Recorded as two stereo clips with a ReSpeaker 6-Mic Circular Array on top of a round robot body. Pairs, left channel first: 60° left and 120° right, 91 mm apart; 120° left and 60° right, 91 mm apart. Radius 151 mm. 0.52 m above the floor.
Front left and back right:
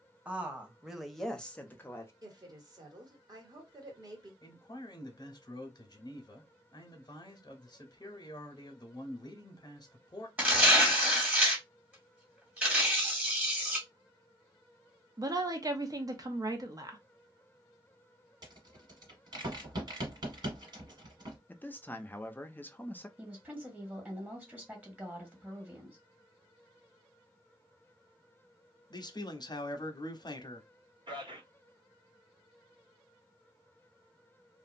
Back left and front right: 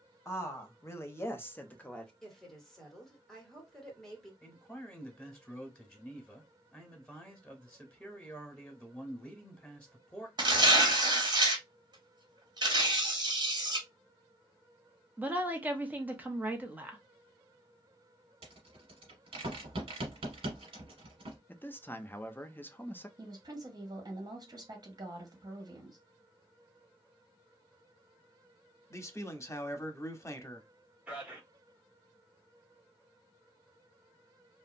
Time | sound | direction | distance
0.2 | a woman speaking | 170° left | 1.3 m
2.2 | a woman speaking | 155° right | 1.6 m
4.4 | a man speaking | 55° left | 1.1 m
10.4 | tearing paper | 50° right | 1.5 m
15.2 | a woman speaking | 120° right | 0.9 m
18.4 | a rattle | 75° right | 1.2 m
21.5 | a man speaking | 95° left | 0.7 m
23.2 | a woman speaking | 55° right | 1.7 m
28.9 | a man speaking | 75° left | 0.8 m
31.1 | a man speaking | 135° right | 1.9 m